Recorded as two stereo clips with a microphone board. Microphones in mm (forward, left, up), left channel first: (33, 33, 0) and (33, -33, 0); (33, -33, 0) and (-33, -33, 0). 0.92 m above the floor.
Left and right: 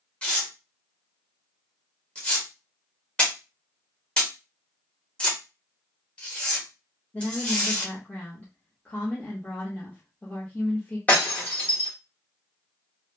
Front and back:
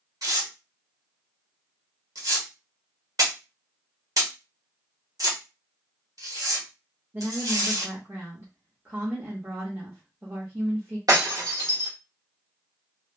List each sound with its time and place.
0.2 s tearing paper: 160° left, 1.3 m
7.1 s a woman speaking: 145° left, 1.1 m
11.1 s breaking glass: 160° left, 1.6 m